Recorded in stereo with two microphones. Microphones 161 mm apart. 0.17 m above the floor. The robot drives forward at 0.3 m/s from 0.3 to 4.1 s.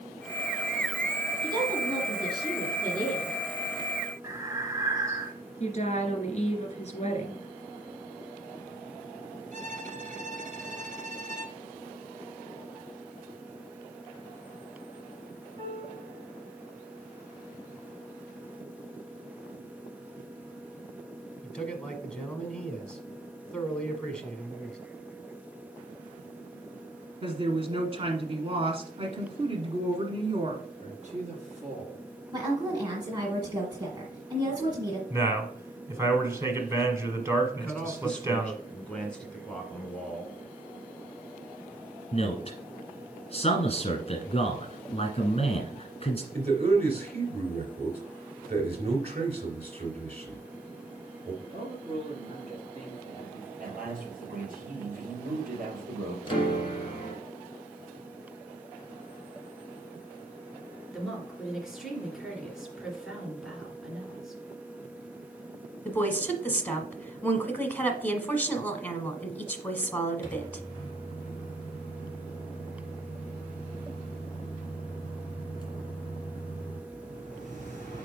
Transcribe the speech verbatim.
It doesn't look as if she would fit in. You died on the eve of his wedding. He took it like the gentleman he is, thoroughly appreciating the reason. As there was no time to be lost, I concluded to go over to New York. To the full. My uncle and aunt and I were to go together, and the others were to meet at... Now, if I were to take advantage of the darkness Cut to slip down... and glanced at the clock on the wall. Note. Some assert that God, like a man, could... In the earliest Hebrew record, there is no trace of this tradition. Oh. Oh, ruler not just being that Lazarus reached Eve, he moved it out the road. The monk, with an extremely courteous, profound bow, announced. The boys took the stump, and one quickly cut up the unfortunate little animal, and each boy swallowed a bit.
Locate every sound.
1.4 s a woman speaking: 30° right (ahead or behind), 1.8 m
4.2 s breathing: 20° right (ahead or behind), 1.3 m
5.6 s a woman speaking: 40° left (ahead or behind), 2.5 m
9.5 s a violin: 55° right (ahead or behind), 1.3 m
15.6 s a piano: 55° right (ahead or behind), 2.5 m
21.4 s a man speaking: 5° left (ahead or behind), 1.0 m
27.2 s a woman speaking: 35° right (ahead or behind), 1.4 m
30.8 s a man speaking: 45° right (ahead or behind), 3 m
32.3 s a woman speaking: 25° right (ahead or behind), 1.6 m
35.1 s a man speaking: 15° right (ahead or behind), 1.0 m
37.5 s a man speaking: 5° left (ahead or behind), 1.9 m
42.1 s a man speaking: 40° left (ahead or behind), 1.5 m
46.3 s a man speaking: 40° right (ahead or behind), 1.8 m
51.4 s a man speaking: 40° right (ahead or behind), 2 m
53.6 s a man speaking: 60° right (ahead or behind), 3 m
56.3 s a piano: 35° left (ahead or behind), 1.3 m
60.9 s a woman speaking: 5° right (ahead or behind), 2.5 m
65.8 s a woman speaking: 10° left (ahead or behind), 1.1 m
70.2 s a microwave: 30° left (ahead or behind), 1.7 m
76.9 s an explosion: 50° right (ahead or behind), 3.5 m